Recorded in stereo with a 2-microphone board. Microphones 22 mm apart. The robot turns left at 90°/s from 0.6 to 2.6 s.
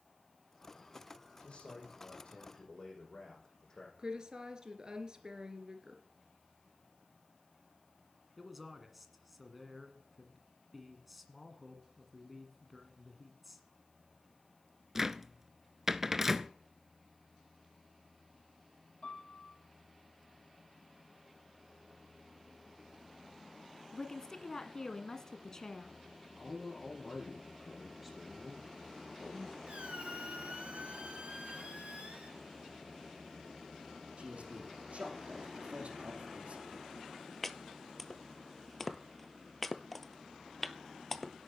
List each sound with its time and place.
1.4 s a man speaking: 130° left, 6 m; by 3.9 s 25° left, 6 m
4.0 s a woman speaking: 40° right (ahead or behind), 2.5 m
8.4 s a man speaking: 5° right (ahead or behind), 1.6 m
14.9 s a cupboard door: 15° right (ahead or behind), 0.5 m
19.0 s a piano: 40° left (ahead or behind), 5.5 m
23.9 s a woman speaking: 25° left (ahead or behind), 1.1 m
26.4 s a man speaking: centre (ahead or behind), 5 m
29.7 s a squeak: 75° right (ahead or behind), 1.8 m
34.2 s a man speaking: 55° right (ahead or behind), 4 m
37.4 s chopping: 5° left (ahead or behind), 0.6 m